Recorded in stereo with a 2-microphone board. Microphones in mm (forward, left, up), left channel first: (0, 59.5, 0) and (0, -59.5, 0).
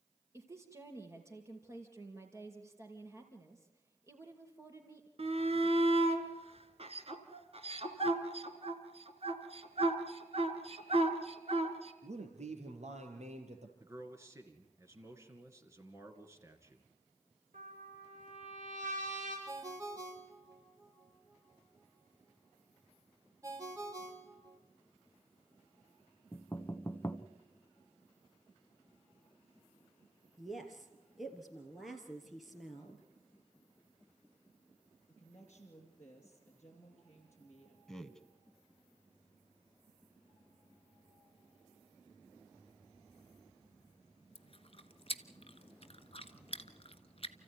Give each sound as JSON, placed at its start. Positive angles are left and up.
{"t": 0.3, "sound": "a woman speaking", "side_deg": -25, "distance_m": 3.5}
{"t": 5.2, "sound": "a shout", "side_deg": -55, "distance_m": 2.5}
{"t": 12.0, "sound": "a man speaking", "side_deg": -65, "distance_m": 4.0}
{"t": 13.8, "sound": "a man speaking", "side_deg": -25, "distance_m": 2.5}
{"t": 17.5, "sound": "a trumpet", "side_deg": -85, "distance_m": 8.5}
{"t": 19.5, "sound": "a ringtone", "side_deg": -25, "distance_m": 3.5}
{"t": 26.3, "sound": "knocking", "side_deg": 15, "distance_m": 1.0}
{"t": 30.4, "sound": "a woman speaking", "side_deg": 0, "distance_m": 2.5}
{"t": 35.1, "sound": "a woman speaking", "side_deg": 20, "distance_m": 3.0}
{"t": 37.9, "sound": "a man speaking", "side_deg": 5, "distance_m": 1.4}
{"t": 44.4, "sound": "chewing", "side_deg": 50, "distance_m": 1.0}